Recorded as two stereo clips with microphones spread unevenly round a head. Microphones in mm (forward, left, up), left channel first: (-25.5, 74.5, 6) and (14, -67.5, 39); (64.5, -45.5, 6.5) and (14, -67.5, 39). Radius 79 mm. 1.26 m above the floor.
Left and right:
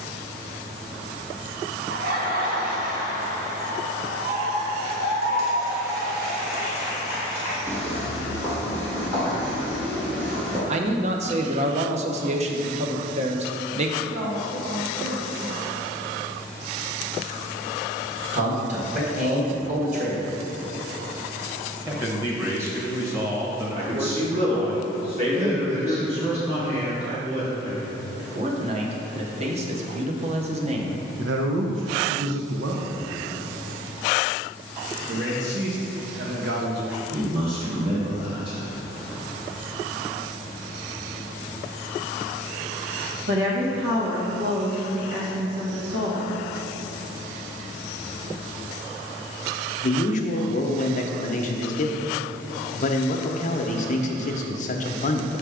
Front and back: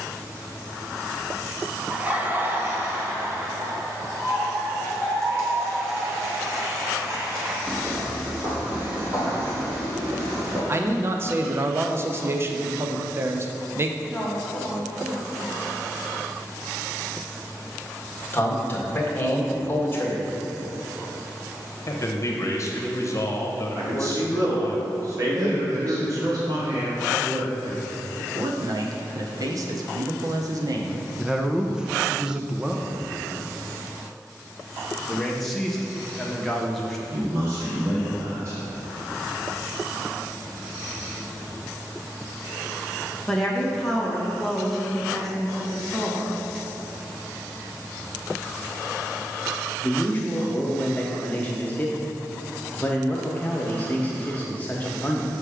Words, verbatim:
I need not say that our long association in public affairs makes... Come to quick aim and pull the trigger. Captain Debrace is resolved that I can see little, stated that this is just on hand. Fourth knight had a face as beautiful as his name. It had a roof. It was a dwelling. The rain ceased, and the goblins were... You must remember that. But every power flows from the essence of the soul. The usual worldly explanation is given, but in what locality seeks existence such abundance?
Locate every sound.
1.9 s laughter: 95° right, 1.0 m; by 7.6 s 130° right, 4 m
7.7 s footsteps: 105° right, 1.4 m; by 10.6 s 135° right, 4 m
10.7 s a man speaking: 120° right, 0.6 m
14.0 s a woman speaking: 65° right, 2 m
18.3 s a man speaking: 30° right, 1.7 m
21.9 s a man speaking: straight ahead, 1.1 m
23.8 s a man speaking: 125° right, 1.6 m
25.3 s a man speaking: 125° right, 1.0 m
28.2 s a man speaking: 125° right, 0.9 m
31.2 s a man speaking: 80° right, 0.6 m
35.1 s a man speaking: 55° right, 0.9 m
37.1 s a man speaking: 125° right, 0.9 m
43.3 s a woman speaking: 55° right, 1.7 m
49.8 s a man speaking: 75° left, 0.7 m